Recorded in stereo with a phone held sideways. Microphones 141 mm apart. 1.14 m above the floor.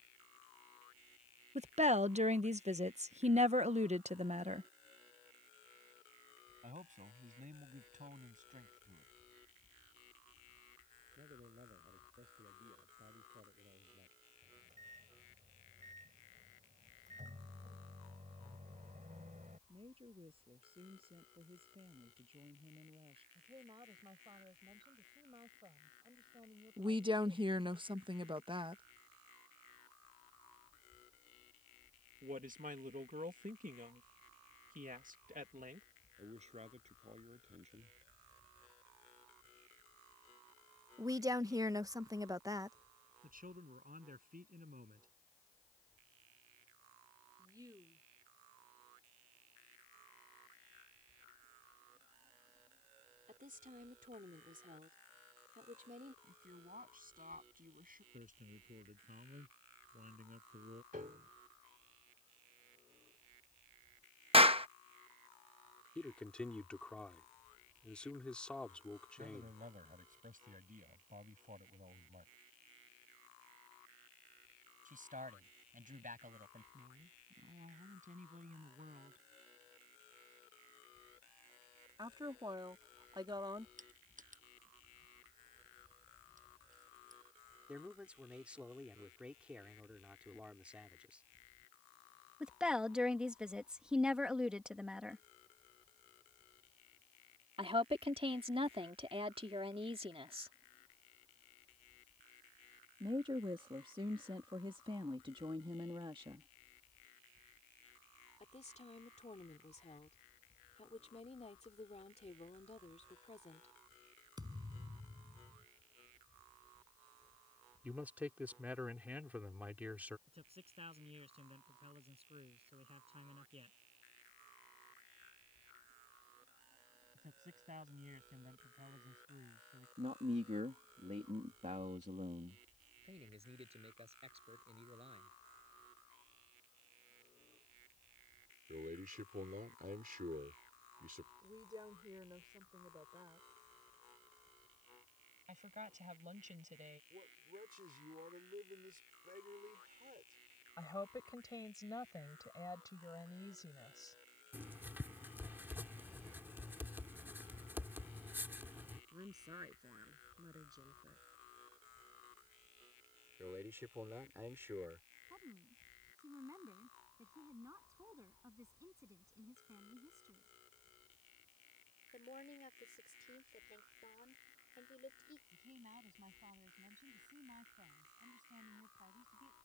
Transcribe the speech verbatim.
With Belle, during these visits, he never alluded to the matter. I hope so. His name will give tone and strength to it. Neither will never had expressed the idea of how he thought it with all his life. Major Whistler soon sent for his family to join him in Welsh. I came out, as my father has mentioned, to see my friend, understanding your... We down here know something about that. What is my little girl thinking of? He asked at length. I wish rather to call your attention. We down here know something about that. The children were on their feet in a moment. You. At this time, a tournament was held, at which many... If your watch stopped, you were sure... Thurston reported calmly, winding up the rope. Peter continued to cry, and soon his sobs woke Jane. Her mother had expressed the idea of Bobby fought it with all his might. She started and drew back a little from Mary. No, I haven't anybody in the world. After a while, I got on. Their movements were made slowly and with great care in order not to alarm the savages. With Belle, during these visits, he never alluded to the matter. I hope it contains nothing to add to your uneasiness. Major Whistler soon sent for his family to join him in Russia. At this time a tournament was held, at which many knights of the Round Table and others were present. You must take this matter in hand for them, my dear sir. It took six thousand years to invent propellers and screws, so we have time enough yet. It took six thousand years to invent propellers and screws, so we... Not meager, latent bows alone. Training is needed to make us expert in either line. Your ladyship will not, I am sure. You sup- We down here know something about that. I forgot to have luncheon today. What wretches you are to live in this beggarly hut. I hope it contains nothing to add to your uneasiness. I'm sorry for him, muttered Jinfoot. Your ladyship will not, I am sure. Suddenly, he remembered that he had not told her of this incident in his family history. The morning of the sixteenth at length dawned, and we looked eager. He came out, as my father has mentioned, to see my friends, understanding your party to be...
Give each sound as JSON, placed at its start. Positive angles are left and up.
{"t": 1.6, "sound": "a woman speaking", "side_deg": -55}
{"t": 6.6, "sound": "a man speaking", "side_deg": -65}
{"t": 11.2, "sound": "a man speaking", "side_deg": -85}
{"t": 14.4, "sound": "a microwave", "side_deg": -65}
{"t": 19.7, "sound": "a woman speaking", "side_deg": -40}
{"t": 23.4, "sound": "a woman speaking", "side_deg": -35}
{"t": 26.8, "sound": "a woman speaking", "side_deg": -35}
{"t": 32.2, "sound": "a woman speaking", "side_deg": -70}
{"t": 36.2, "sound": "a man speaking", "side_deg": -50}
{"t": 41.0, "sound": "a woman speaking", "side_deg": -25}
{"t": 43.2, "sound": "a man speaking", "side_deg": -80}
{"t": 47.4, "sound": "a woman speaking", "side_deg": -25}
{"t": 53.3, "sound": "a woman speaking", "side_deg": -70}
{"t": 56.2, "sound": "a woman speaking", "side_deg": -85}
{"t": 58.1, "sound": "a man speaking", "side_deg": -70}
{"t": 60.9, "sound": "a piano", "side_deg": -70}
{"t": 64.3, "sound": "a clap", "side_deg": -40}
{"t": 66.0, "sound": "a man speaking", "side_deg": 5}
{"t": 69.2, "sound": "a man speaking", "side_deg": -70}
{"t": 74.8, "sound": "a man speaking", "side_deg": -70}
{"t": 76.7, "sound": "a woman speaking", "side_deg": -65}
{"t": 82.0, "sound": "a woman speaking", "side_deg": -30}
{"t": 83.8, "sound": "crushing", "side_deg": -70}
{"t": 87.7, "sound": "a man speaking", "side_deg": -10}
{"t": 92.4, "sound": "a woman speaking", "side_deg": -5}
{"t": 97.6, "sound": "a woman speaking", "side_deg": -40}
{"t": 103.0, "sound": "a woman speaking", "side_deg": -35}
{"t": 108.4, "sound": "a woman speaking", "side_deg": 50}
{"t": 114.4, "sound": "a thud", "side_deg": -30}
{"t": 117.8, "sound": "a man speaking", "side_deg": -10}
{"t": 120.3, "sound": "a man speaking", "side_deg": -45}
{"t": 127.2, "sound": "a man speaking", "side_deg": -65}
{"t": 130.0, "sound": "a man speaking", "side_deg": -60}
{"t": 133.0, "sound": "a man speaking", "side_deg": -45}
{"t": 138.7, "sound": "a man speaking", "side_deg": -85}
{"t": 141.4, "sound": "a woman speaking", "side_deg": -30}
{"t": 145.5, "sound": "a woman speaking", "side_deg": -60}
{"t": 147.1, "sound": "a man speaking", "side_deg": -85}
{"t": 150.8, "sound": "a woman speaking", "side_deg": 25}
{"t": 154.5, "sound": "writing", "side_deg": -15}
{"t": 159.1, "sound": "a woman speaking", "side_deg": -25}
{"t": 163.4, "sound": "a man speaking", "side_deg": -15}
{"t": 165.3, "sound": "a woman speaking", "side_deg": -20}
{"t": 172.1, "sound": "a woman speaking", "side_deg": 80}
{"t": 175.5, "sound": "a woman speaking", "side_deg": -65}